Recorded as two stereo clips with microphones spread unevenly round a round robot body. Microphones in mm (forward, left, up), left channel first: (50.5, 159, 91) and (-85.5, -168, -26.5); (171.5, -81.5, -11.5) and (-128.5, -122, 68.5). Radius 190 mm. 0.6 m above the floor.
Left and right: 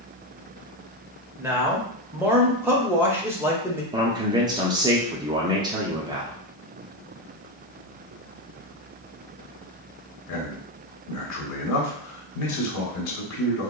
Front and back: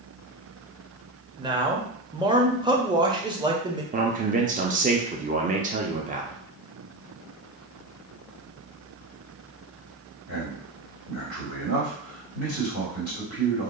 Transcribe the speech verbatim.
Now, Marm, Pugwash is like the... When I'm convinced I'm safe with you, I may tell you about it. And, naturally enough, Missus Hawkins appeared on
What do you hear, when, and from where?
1.4 s a man speaking: 80° right, 0.9 m
3.9 s a man speaking: 100° right, 0.7 m
10.3 s a man speaking: 120° left, 1.3 m